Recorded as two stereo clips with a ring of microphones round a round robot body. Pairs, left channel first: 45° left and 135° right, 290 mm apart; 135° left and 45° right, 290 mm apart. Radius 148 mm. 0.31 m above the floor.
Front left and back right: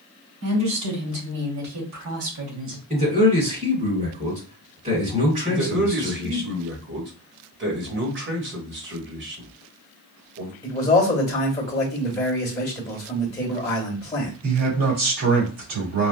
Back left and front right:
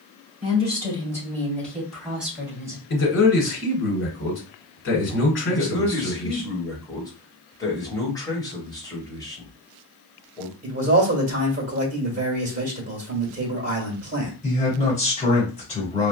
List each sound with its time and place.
0.4 s a woman speaking: 150° right, 2.5 m; by 2.8 s 120° right, 1.7 m
2.9 s a man speaking: 170° left, 2 m
5.4 s a man speaking: 155° right, 1.4 m
10.6 s a man speaking: 10° right, 1.5 m
14.4 s a man speaking: 160° right, 2.5 m